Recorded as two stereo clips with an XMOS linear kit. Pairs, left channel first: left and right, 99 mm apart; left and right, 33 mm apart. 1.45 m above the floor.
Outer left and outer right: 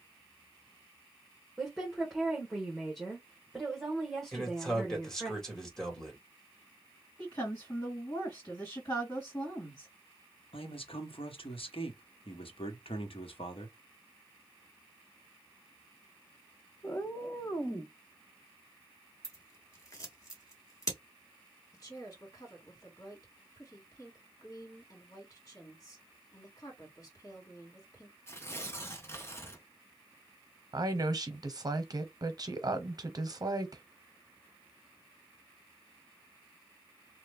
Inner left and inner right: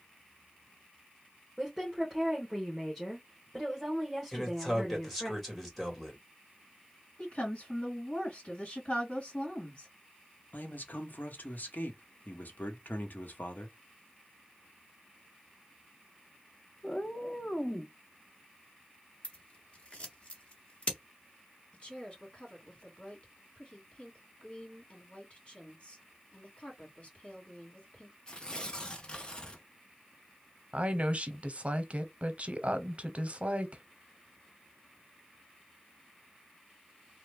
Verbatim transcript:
We've been preparing for you, Major, but it was only yesterday. Kenneth tugged at the skirts of his doublet. He comes from the worst of the Chicago slums. Time has come for us to escape, he whispered, turning to his father. Oh. The chairs were covered with the bright, pretty pink, green, and white chintz, and the carpet was pale green with pink. I know she'd dislike it, but she oughtn't to dislike.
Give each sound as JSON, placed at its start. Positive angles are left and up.
{"t": 1.6, "sound": "a woman speaking", "side_deg": 0, "distance_m": 1.2}
{"t": 4.3, "sound": "a man speaking", "side_deg": 5, "distance_m": 1.9}
{"t": 7.2, "sound": "a woman speaking", "side_deg": 35, "distance_m": 1.9}
{"t": 10.5, "sound": "a man speaking", "side_deg": 65, "distance_m": 1.0}
{"t": 16.8, "sound": "a cat meowing", "side_deg": 25, "distance_m": 0.6}
{"t": 19.2, "sound": "scissors", "side_deg": 30, "distance_m": 1.4}
{"t": 21.7, "sound": "a woman speaking", "side_deg": 35, "distance_m": 2.0}
{"t": 28.3, "sound": "tearing paper", "side_deg": 25, "distance_m": 0.8}
{"t": 30.7, "sound": "a woman speaking", "side_deg": -40, "distance_m": 0.7}